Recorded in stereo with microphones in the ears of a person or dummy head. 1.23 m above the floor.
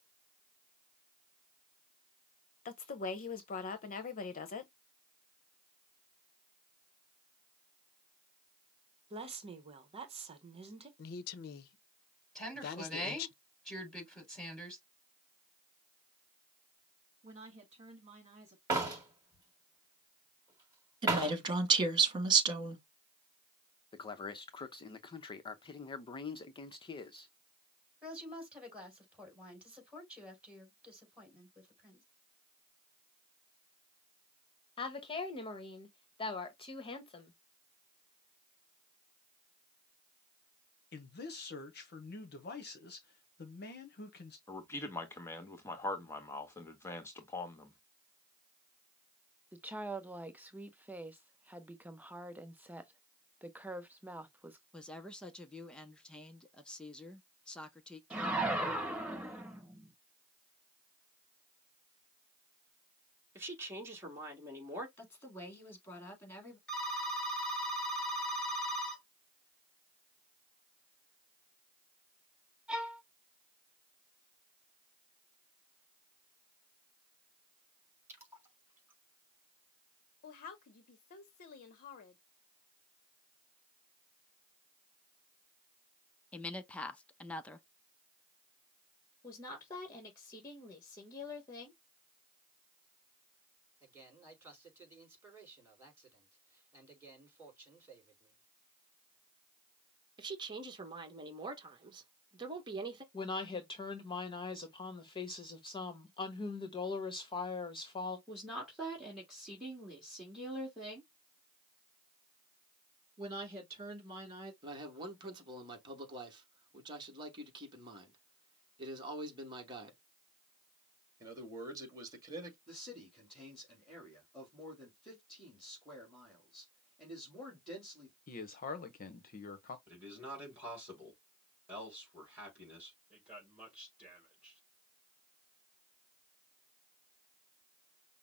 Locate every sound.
2.6 s a woman speaking: 45° left (ahead or behind), 0.9 m
9.1 s a woman speaking: 30° right (ahead or behind), 1.0 m
11.0 s a man speaking: 55° left (ahead or behind), 0.7 m
12.3 s a woman speaking: 5° left (ahead or behind), 3.5 m
17.2 s a woman speaking: 35° right (ahead or behind), 1.3 m
18.7 s a door slam: 20° right (ahead or behind), 1.6 m
21.0 s a woman speaking: 25° right (ahead or behind), 2 m
23.9 s a man speaking: 30° left (ahead or behind), 0.7 m
28.0 s a woman speaking: 10° right (ahead or behind), 3.5 m
34.8 s a woman speaking: 30° left (ahead or behind), 1.2 m
40.9 s a man speaking: 50° left (ahead or behind), 0.9 m
44.5 s a man speaking: 15° left (ahead or behind), 1.1 m
49.5 s a woman speaking: 10° right (ahead or behind), 0.7 m
54.7 s a woman speaking: 5° left (ahead or behind), 0.6 m
58.1 s a whoosh: 5° right (ahead or behind), 3 m
63.4 s a woman speaking: 15° right (ahead or behind), 1.4 m
65.0 s a woman speaking: 10° left (ahead or behind), 2 m
66.7 s a phone ringing: 5° left (ahead or behind), 2 m
72.7 s a violin: 5° right (ahead or behind), 0.5 m
78.1 s a splash: 10° right (ahead or behind), 2.5 m
80.2 s a woman speaking: 50° left (ahead or behind), 0.8 m
86.3 s a woman speaking: 10° left (ahead or behind), 0.6 m
89.2 s a woman speaking: 20° left (ahead or behind), 1.1 m
93.8 s a man speaking: 15° right (ahead or behind), 3.5 m
100.2 s a woman speaking: 25° right (ahead or behind), 1.1 m
103.1 s a woman speaking: 25° left (ahead or behind), 1.2 m
108.3 s a woman speaking: centre (ahead or behind), 1.5 m
113.2 s a woman speaking: 20° right (ahead or behind), 2.5 m
114.6 s a man speaking: 25° right (ahead or behind), 1.1 m
121.2 s a man speaking: 20° right (ahead or behind), 1.8 m
122.7 s a man speaking: centre (ahead or behind), 2 m
128.3 s a man speaking: 45° left (ahead or behind), 0.9 m
129.9 s a man speaking: 10° right (ahead or behind), 3 m
133.1 s a man speaking: 5° right (ahead or behind), 3 m